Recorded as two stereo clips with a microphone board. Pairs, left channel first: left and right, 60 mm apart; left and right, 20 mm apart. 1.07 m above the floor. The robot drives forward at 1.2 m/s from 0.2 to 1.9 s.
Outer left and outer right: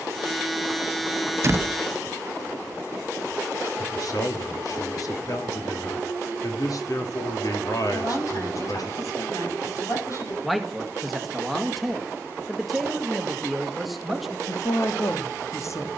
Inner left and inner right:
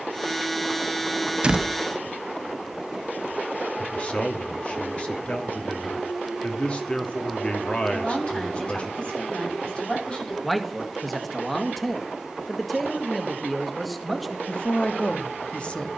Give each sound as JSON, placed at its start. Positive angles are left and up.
{"t": 1.4, "sound": "a door slam", "side_deg": -55, "distance_m": 0.6}
{"t": 3.8, "sound": "a man speaking", "side_deg": 75, "distance_m": 3.0}
{"t": 7.9, "sound": "a woman speaking", "side_deg": 60, "distance_m": 8.5}
{"t": 10.4, "sound": "a man speaking", "side_deg": 0, "distance_m": 1.8}
{"t": 14.5, "sound": "a woman speaking", "side_deg": 60, "distance_m": 1.9}